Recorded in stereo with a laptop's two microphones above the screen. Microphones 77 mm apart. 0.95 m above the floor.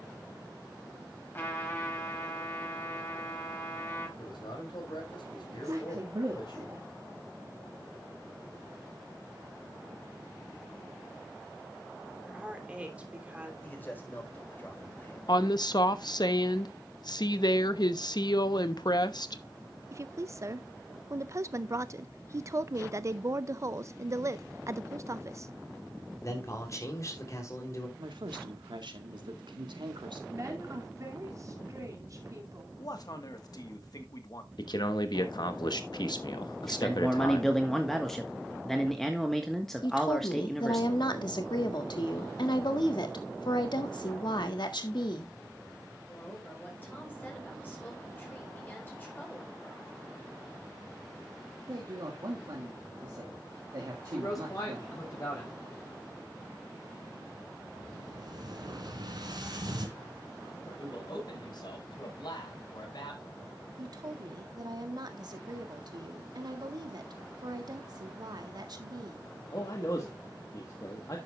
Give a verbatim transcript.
was not until breakfast was nearly over that she There are eight because you just milked the drop. On the soft sand, see there his seal impressed. If you please, sir, when the postman brought it, he told me that they'd bored the holes in the lid at the post office. Then Pa changed the castle into a... My first impression was that the cantankerous men are very strange people. What on earth do you think we'd want? It can only be accomplished piecemeal. A step at a time. More money building one battleship than in the annual maintenance of you all our state universities. You told me that I am not disagreeable to you, and I believe it, for I don't see why that should be. Moreover, what Tom said about the sloping tree began to trouble him. They do have one claim, he said. They have two. He rose quietly and looked about him. Who will open himself to a black or a babble. You told me that I am not disagreeable to you, and I believe it, for I don't see why that should be. Oh, I knows it, he explained. I've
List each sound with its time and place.
1.3 s a trumpet: 25° left (ahead or behind), 5.5 m
4.2 s a man speaking: 80° left, 4 m
5.6 s a woman speaking: 45° right (ahead or behind), 2.0 m
12.2 s a woman speaking: 15° right (ahead or behind), 3 m
13.6 s a man speaking: 25° left (ahead or behind), 4.5 m
15.3 s a woman speaking: 60° left (ahead or behind), 0.9 m
19.9 s a woman speaking: 40° right (ahead or behind), 0.5 m
26.2 s a man speaking: 40° left (ahead or behind), 3.5 m
28.0 s a woman speaking: 80° right, 1.8 m
30.3 s a woman speaking: 45° right (ahead or behind), 2.5 m
32.8 s a man speaking: 55° left (ahead or behind), 1.5 m
34.6 s a man speaking: 65° left (ahead or behind), 1.2 m
36.6 s a man speaking: 5° left (ahead or behind), 1.4 m
39.8 s a woman speaking: 70° left (ahead or behind), 1.6 m
46.1 s a woman speaking: 25° left (ahead or behind), 4.5 m
51.7 s a man speaking: 55° right (ahead or behind), 1.8 m
54.1 s a man speaking: 45° left (ahead or behind), 5.5 m
57.6 s an explosion: 65° right (ahead or behind), 3 m
60.7 s a man speaking: 65° left (ahead or behind), 5.5 m
63.8 s a woman speaking: 60° right (ahead or behind), 1.6 m
69.5 s a man speaking: 50° left (ahead or behind), 1.4 m